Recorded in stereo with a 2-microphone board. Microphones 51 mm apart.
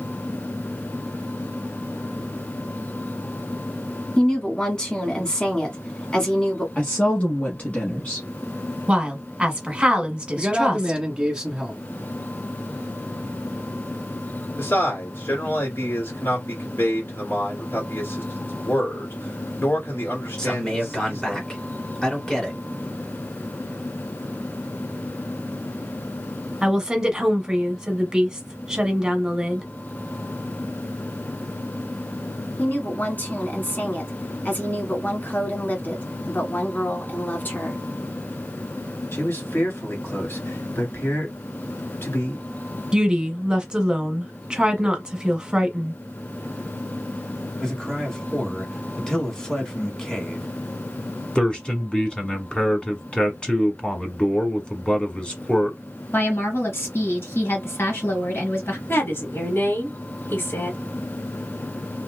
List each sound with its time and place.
4.2 s a woman speaking: 15° left (ahead or behind), 1.6 m
6.8 s a woman speaking: 30° left (ahead or behind), 1.2 m
8.9 s a woman speaking: 20° right (ahead or behind), 1.1 m
10.4 s a man speaking: 20° right (ahead or behind), 1.1 m
14.6 s a man speaking: 45° left (ahead or behind), 2 m
20.4 s a man speaking: 15° left (ahead or behind), 1.8 m
26.6 s a woman speaking: 15° right (ahead or behind), 1.1 m
32.6 s a woman speaking: 35° left (ahead or behind), 1.2 m
39.1 s a man speaking: 50° left (ahead or behind), 2.5 m
42.9 s a woman speaking: 15° right (ahead or behind), 1.1 m
47.6 s a man speaking: 10° left (ahead or behind), 1.2 m
51.4 s a man speaking: 20° left (ahead or behind), 1.2 m
56.1 s a woman speaking: 55° left (ahead or behind), 2.5 m
58.9 s a woman speaking: 40° left (ahead or behind), 2.5 m